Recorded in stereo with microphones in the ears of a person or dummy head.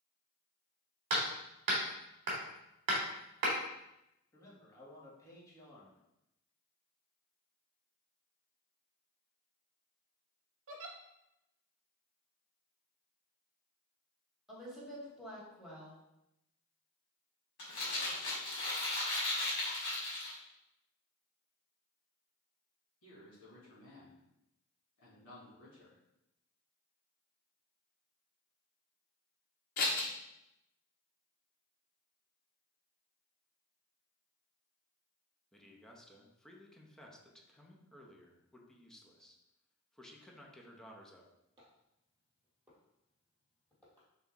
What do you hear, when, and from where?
1.1 s hammering: 35° right (ahead or behind), 0.9 m
4.3 s a man speaking: 20° left (ahead or behind), 1.3 m
10.7 s a giggle: 80° right, 0.8 m
14.5 s a woman speaking: centre (ahead or behind), 1.7 m
17.6 s crumpling: 50° left (ahead or behind), 1.5 m
23.0 s a man speaking: 75° left (ahead or behind), 2 m
29.8 s scissors: 50° left (ahead or behind), 0.6 m
35.5 s a man speaking: centre (ahead or behind), 0.5 m
41.6 s footsteps: 25° right (ahead or behind), 1.9 m; by 44.1 s 10° left (ahead or behind), 2 m